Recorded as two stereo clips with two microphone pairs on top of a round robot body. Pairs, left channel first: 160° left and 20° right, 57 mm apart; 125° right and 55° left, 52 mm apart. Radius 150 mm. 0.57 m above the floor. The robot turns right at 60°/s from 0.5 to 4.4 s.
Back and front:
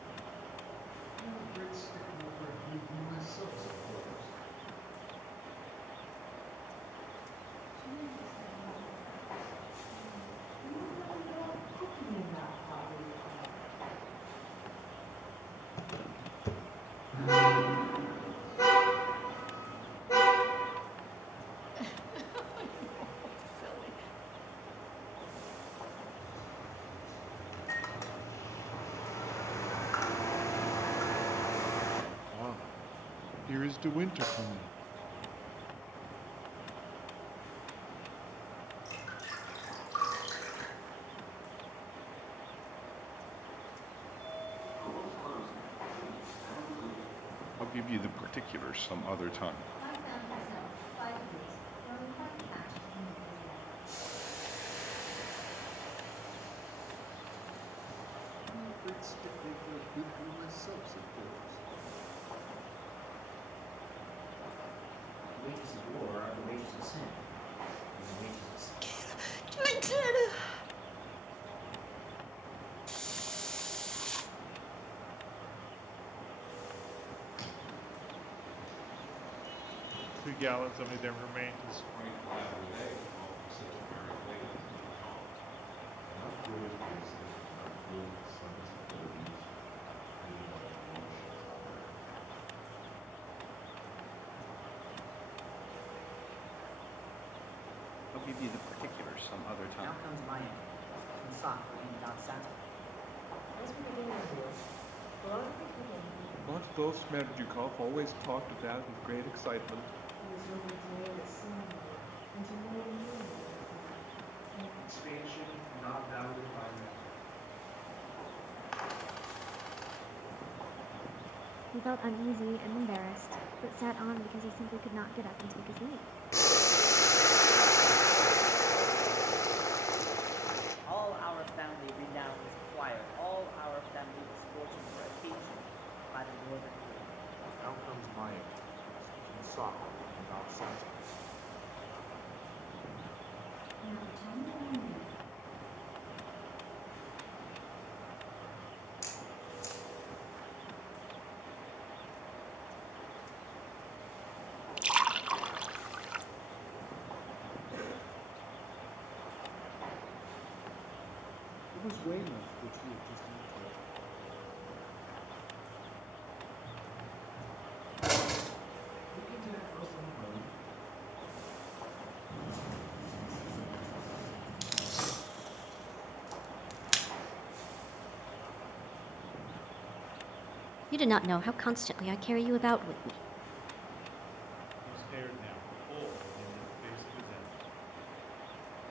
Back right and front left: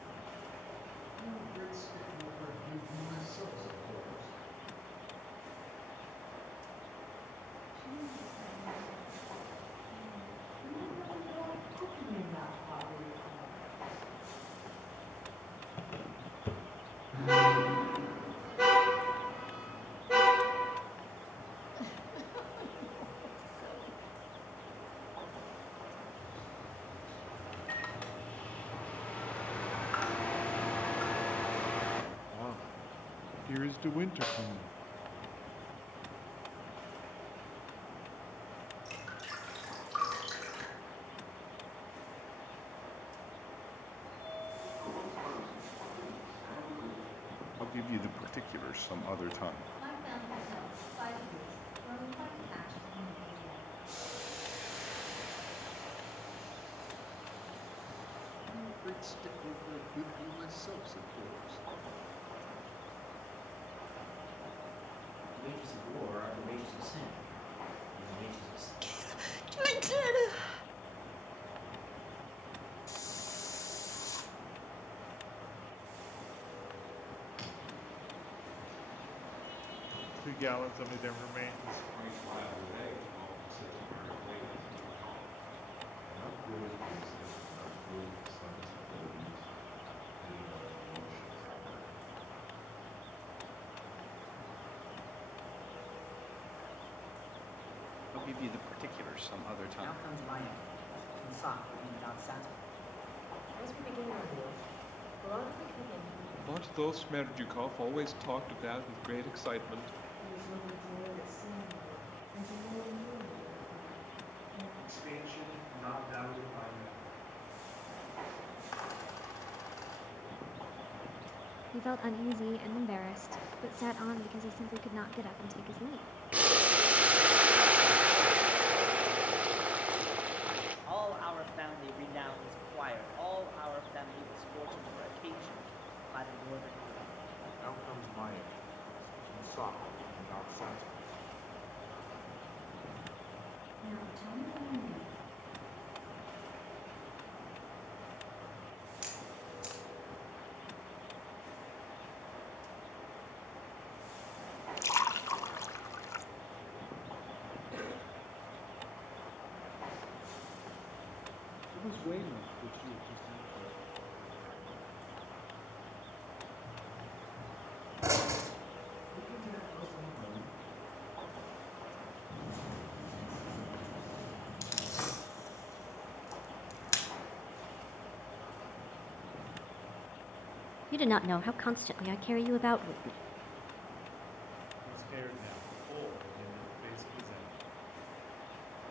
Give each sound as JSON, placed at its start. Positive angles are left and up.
{"t": 1.1, "sound": "a man speaking", "azimuth_deg": 30, "distance_m": 6.5}
{"t": 7.7, "sound": "a woman speaking", "azimuth_deg": 130, "distance_m": 9.5}
{"t": 10.6, "sound": "a woman speaking", "azimuth_deg": 115, "distance_m": 7.0}
{"t": 15.8, "sound": "a squeak", "azimuth_deg": -170, "distance_m": 0.7}
{"t": 17.1, "sound": "a car horn", "azimuth_deg": 135, "distance_m": 7.0}
{"t": 21.8, "sound": "a giggle", "azimuth_deg": -115, "distance_m": 1.1}
{"t": 26.2, "sound": "a microwave", "azimuth_deg": 170, "distance_m": 2.5}
{"t": 32.3, "sound": "a man speaking", "azimuth_deg": -90, "distance_m": 0.6}
{"t": 34.2, "sound": "a snare drum", "azimuth_deg": -55, "distance_m": 0.9}
{"t": 38.9, "sound": "dripping", "azimuth_deg": 150, "distance_m": 7.0}
{"t": 44.0, "sound": "a sliding door", "azimuth_deg": 100, "distance_m": 7.5}
{"t": 47.6, "sound": "a man speaking", "azimuth_deg": -145, "distance_m": 1.1}
{"t": 49.8, "sound": "a woman speaking", "azimuth_deg": 125, "distance_m": 6.0}
{"t": 53.9, "sound": "boiling", "azimuth_deg": 130, "distance_m": 9.5}
{"t": 58.5, "sound": "a man speaking", "azimuth_deg": -35, "distance_m": 2.0}
{"t": 65.3, "sound": "a man speaking", "azimuth_deg": 130, "distance_m": 7.0}
{"t": 68.8, "sound": "a sneeze", "azimuth_deg": 105, "distance_m": 0.6}
{"t": 72.9, "sound": "a hiss", "azimuth_deg": -125, "distance_m": 1.0}
{"t": 77.4, "sound": "footsteps", "azimuth_deg": 160, "distance_m": 3.5}
{"t": 80.2, "sound": "a man speaking", "azimuth_deg": -95, "distance_m": 0.9}
{"t": 82.0, "sound": "a man speaking", "azimuth_deg": 90, "distance_m": 7.0}
{"t": 86.1, "sound": "a man speaking", "azimuth_deg": 150, "distance_m": 5.0}
{"t": 98.1, "sound": "a man speaking", "azimuth_deg": 115, "distance_m": 1.2}
{"t": 99.8, "sound": "a man speaking", "azimuth_deg": -75, "distance_m": 2.5}
{"t": 103.6, "sound": "a woman speaking", "azimuth_deg": 155, "distance_m": 3.0}
{"t": 106.4, "sound": "a man speaking", "azimuth_deg": -15, "distance_m": 1.3}
{"t": 110.2, "sound": "a woman speaking", "azimuth_deg": 120, "distance_m": 9.0}
{"t": 114.8, "sound": "a man speaking", "azimuth_deg": 105, "distance_m": 9.0}
{"t": 118.7, "sound": "a dropped coin", "azimuth_deg": -125, "distance_m": 2.5}
{"t": 121.7, "sound": "a woman speaking", "azimuth_deg": -40, "distance_m": 0.6}
{"t": 126.3, "sound": "boiling", "azimuth_deg": 120, "distance_m": 0.6}
{"t": 130.9, "sound": "a man speaking", "azimuth_deg": 120, "distance_m": 1.8}
{"t": 137.6, "sound": "a man speaking", "azimuth_deg": -75, "distance_m": 1.8}
{"t": 143.8, "sound": "a woman speaking", "azimuth_deg": 135, "distance_m": 8.0}
{"t": 149.0, "sound": "a camera shutter", "azimuth_deg": 130, "distance_m": 3.0}
{"t": 154.8, "sound": "a splash", "azimuth_deg": -95, "distance_m": 0.6}
{"t": 157.7, "sound": "a cough", "azimuth_deg": 15, "distance_m": 1.5}
{"t": 161.7, "sound": "a man speaking", "azimuth_deg": 180, "distance_m": 1.2}
{"t": 166.7, "sound": "a pop", "azimuth_deg": 70, "distance_m": 2.5}
{"t": 169.1, "sound": "a man speaking", "azimuth_deg": -105, "distance_m": 5.5}
{"t": 172.3, "sound": "a bird", "azimuth_deg": -165, "distance_m": 4.5}
{"t": 174.6, "sound": "tape being pulled", "azimuth_deg": -115, "distance_m": 1.8}
{"t": 180.9, "sound": "a woman speaking", "azimuth_deg": -150, "distance_m": 0.6}
{"t": 184.8, "sound": "a man speaking", "azimuth_deg": 40, "distance_m": 1.6}